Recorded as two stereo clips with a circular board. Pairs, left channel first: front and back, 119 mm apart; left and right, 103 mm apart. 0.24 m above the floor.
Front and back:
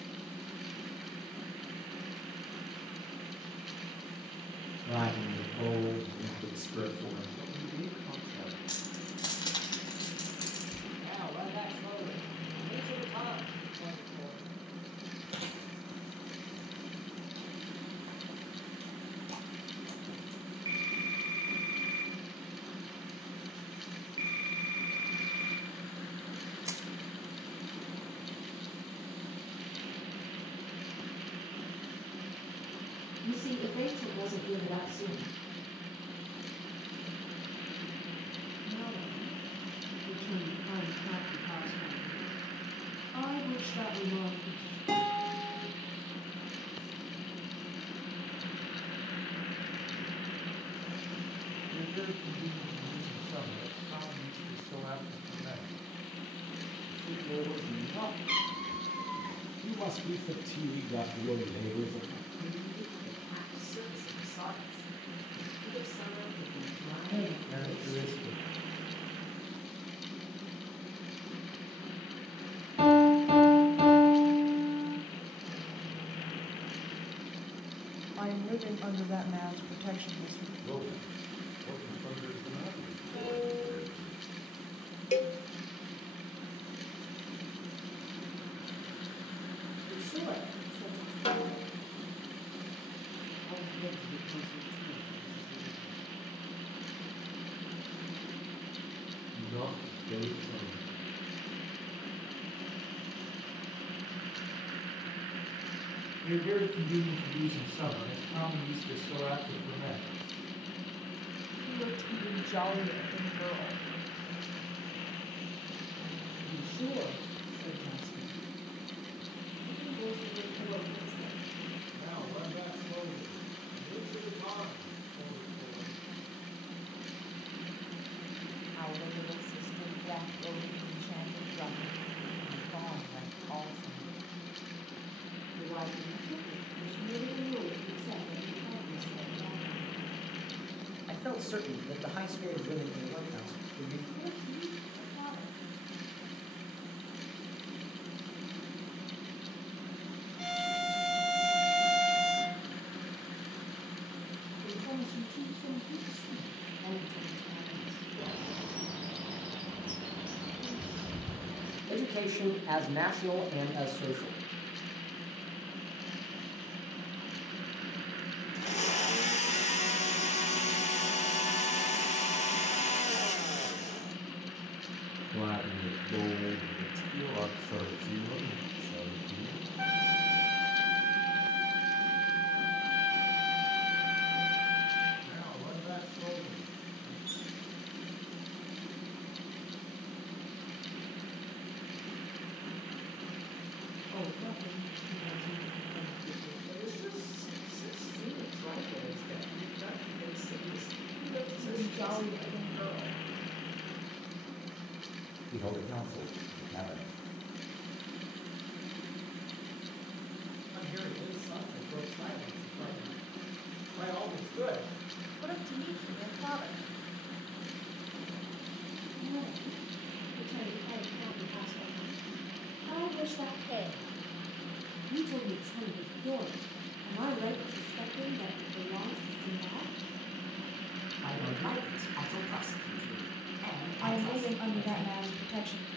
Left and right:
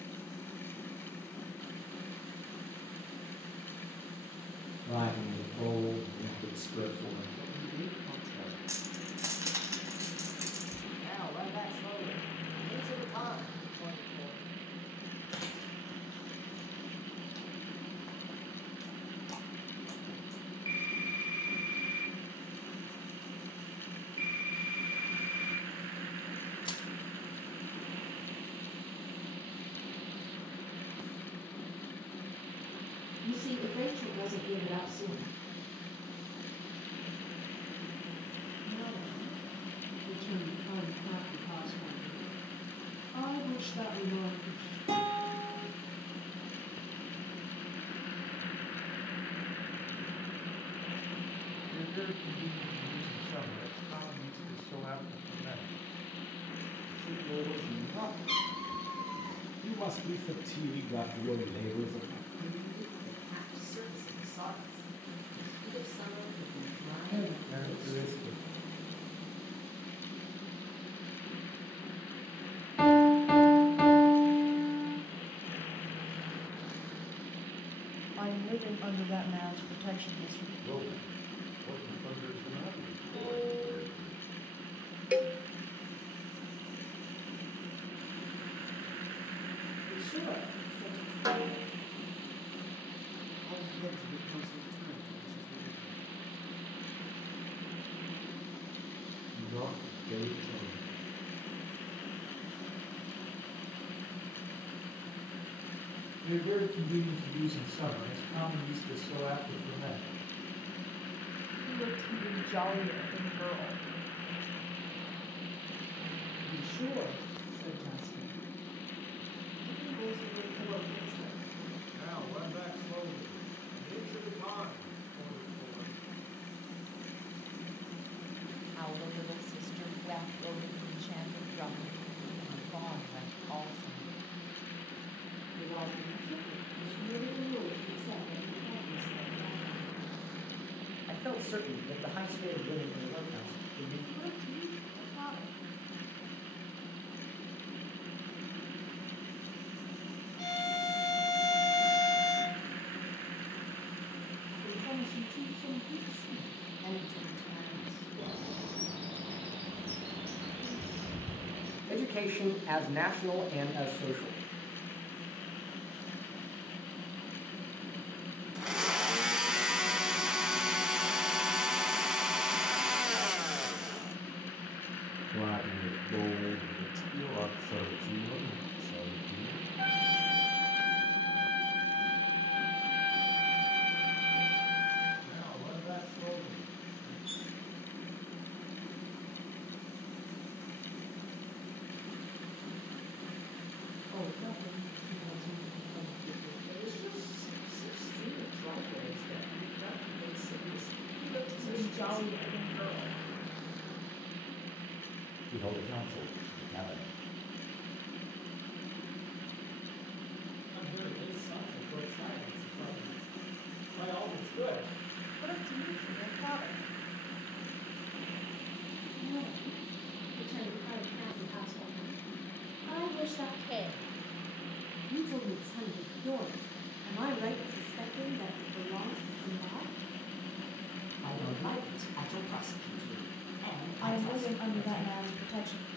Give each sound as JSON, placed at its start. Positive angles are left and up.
{"t": 4.9, "sound": "a man speaking", "azimuth_deg": 95, "distance_m": 3.0}
{"t": 7.4, "sound": "a man speaking", "azimuth_deg": -115, "distance_m": 1.8}
{"t": 8.7, "sound": "keys jangling", "azimuth_deg": -40, "distance_m": 1.0}
{"t": 11.0, "sound": "a man speaking", "azimuth_deg": 145, "distance_m": 1.5}
{"t": 15.3, "sound": "chewing", "azimuth_deg": 145, "distance_m": 1.8}
{"t": 20.6, "sound": "a phone ringing", "azimuth_deg": 125, "distance_m": 3.0}
{"t": 26.6, "sound": "crushing", "azimuth_deg": 120, "distance_m": 0.7}
{"t": 33.2, "sound": "a woman speaking", "azimuth_deg": -65, "distance_m": 2.5}
{"t": 38.6, "sound": "a woman speaking", "azimuth_deg": 75, "distance_m": 2.5}
{"t": 44.9, "sound": "a guitar", "azimuth_deg": -95, "distance_m": 3.0}
{"t": 51.7, "sound": "a man speaking", "azimuth_deg": 150, "distance_m": 1.0}
{"t": 56.9, "sound": "a man speaking", "azimuth_deg": -55, "distance_m": 1.6}
{"t": 58.3, "sound": "a cat meowing", "azimuth_deg": 100, "distance_m": 2.0}
{"t": 59.6, "sound": "a man speaking", "azimuth_deg": 45, "distance_m": 1.3}
{"t": 62.1, "sound": "a woman speaking", "azimuth_deg": -50, "distance_m": 2.5}
{"t": 67.1, "sound": "a man speaking", "azimuth_deg": -75, "distance_m": 1.2}
{"t": 72.8, "sound": "a piano", "azimuth_deg": 170, "distance_m": 1.8}
{"t": 78.2, "sound": "a woman speaking", "azimuth_deg": -130, "distance_m": 0.9}
{"t": 80.6, "sound": "a man speaking", "azimuth_deg": -60, "distance_m": 1.4}
{"t": 83.1, "sound": "a piano", "azimuth_deg": 75, "distance_m": 4.0}
{"t": 85.1, "sound": "a cowbell", "azimuth_deg": -10, "distance_m": 0.6}
{"t": 89.8, "sound": "a woman speaking", "azimuth_deg": 120, "distance_m": 3.0}
{"t": 91.2, "sound": "a snare drum", "azimuth_deg": -35, "distance_m": 0.7}
{"t": 93.5, "sound": "a man speaking", "azimuth_deg": -40, "distance_m": 1.8}
{"t": 99.3, "sound": "a man speaking", "azimuth_deg": -50, "distance_m": 3.0}
{"t": 106.2, "sound": "a man speaking", "azimuth_deg": -105, "distance_m": 3.5}
{"t": 111.7, "sound": "a woman speaking", "azimuth_deg": 30, "distance_m": 1.1}
{"t": 116.5, "sound": "a woman speaking", "azimuth_deg": -5, "distance_m": 1.3}
{"t": 119.6, "sound": "a woman speaking", "azimuth_deg": -10, "distance_m": 3.0}
{"t": 121.9, "sound": "a man speaking", "azimuth_deg": -165, "distance_m": 2.5}
{"t": 128.8, "sound": "a woman speaking", "azimuth_deg": -10, "distance_m": 1.0}
{"t": 135.6, "sound": "a woman speaking", "azimuth_deg": 80, "distance_m": 3.0}
{"t": 141.1, "sound": "a man speaking", "azimuth_deg": -110, "distance_m": 1.4}
{"t": 144.2, "sound": "a woman speaking", "azimuth_deg": 5, "distance_m": 2.0}
{"t": 150.4, "sound": "a violin", "azimuth_deg": 100, "distance_m": 0.5}
{"t": 154.5, "sound": "a woman speaking", "azimuth_deg": -25, "distance_m": 1.6}
{"t": 156.8, "sound": "a woman speaking", "azimuth_deg": 135, "distance_m": 1.8}
{"t": 158.2, "sound": "a bird", "azimuth_deg": -100, "distance_m": 1.6}
{"t": 161.9, "sound": "a man speaking", "azimuth_deg": -145, "distance_m": 1.3}
{"t": 168.6, "sound": "a blender", "azimuth_deg": -5, "distance_m": 0.6}
{"t": 175.3, "sound": "a man speaking", "azimuth_deg": 110, "distance_m": 1.9}
{"t": 176.9, "sound": "a man speaking", "azimuth_deg": 125, "distance_m": 1.2}
{"t": 179.8, "sound": "a trumpet", "azimuth_deg": -110, "distance_m": 3.0}
{"t": 185.2, "sound": "a man speaking", "azimuth_deg": 60, "distance_m": 3.0}
{"t": 187.2, "sound": "cutlery clinking", "azimuth_deg": 65, "distance_m": 1.9}
{"t": 194.1, "sound": "a woman speaking", "azimuth_deg": -50, "distance_m": 2.5}
{"t": 196.7, "sound": "a woman speaking", "azimuth_deg": -95, "distance_m": 3.5}
{"t": 201.2, "sound": "a woman speaking", "azimuth_deg": 140, "distance_m": 2.5}
{"t": 205.5, "sound": "a man speaking", "azimuth_deg": 40, "distance_m": 1.6}
{"t": 210.7, "sound": "a man speaking", "azimuth_deg": 105, "distance_m": 3.0}
{"t": 215.4, "sound": "a woman speaking", "azimuth_deg": 85, "distance_m": 1.0}
{"t": 219.2, "sound": "a woman speaking", "azimuth_deg": 155, "distance_m": 1.8}
{"t": 223.6, "sound": "a woman speaking", "azimuth_deg": -160, "distance_m": 1.0}
{"t": 225.1, "sound": "a woman speaking", "azimuth_deg": -155, "distance_m": 1.3}
{"t": 231.2, "sound": "a man speaking", "azimuth_deg": 110, "distance_m": 2.0}
{"t": 234.0, "sound": "a woman speaking", "azimuth_deg": 80, "distance_m": 1.1}